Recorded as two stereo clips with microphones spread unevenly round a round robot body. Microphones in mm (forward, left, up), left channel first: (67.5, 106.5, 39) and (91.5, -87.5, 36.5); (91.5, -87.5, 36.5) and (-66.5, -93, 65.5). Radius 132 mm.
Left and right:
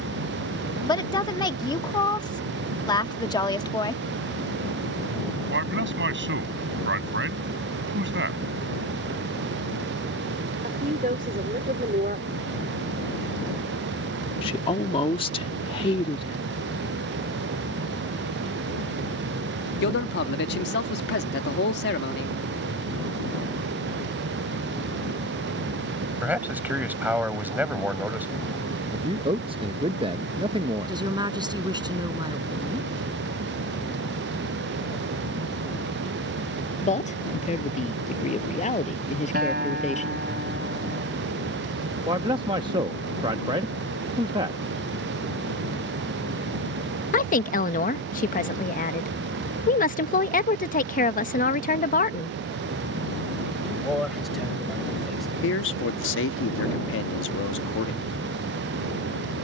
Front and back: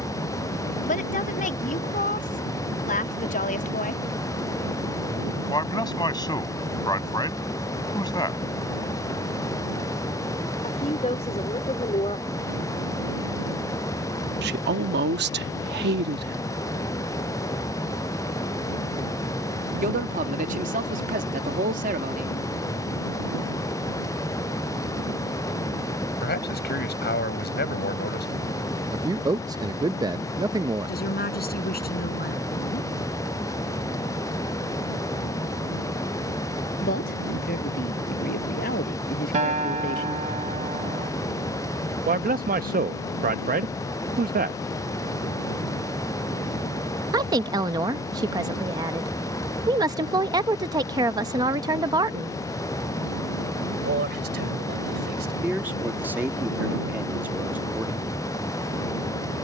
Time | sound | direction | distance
0.8 | a woman speaking | 30° left | ?
5.5 | a man speaking | 65° right | ?
10.6 | a woman speaking | 45° right | ?
14.4 | a woman speaking | 165° left | ?
19.8 | a man speaking | 130° left | ?
26.2 | a man speaking | straight ahead | ?
28.9 | a man speaking | 110° right | ?
30.9 | a woman speaking | 15° right | ?
36.8 | a man speaking | 45° left | ?
39.3 | a guitar | 140° right | ?
42.1 | a man speaking | 150° right | ?
47.1 | a woman speaking | 115° left | ?
53.8 | a man speaking | 175° right | ?
55.4 | a man speaking | 95° left | ?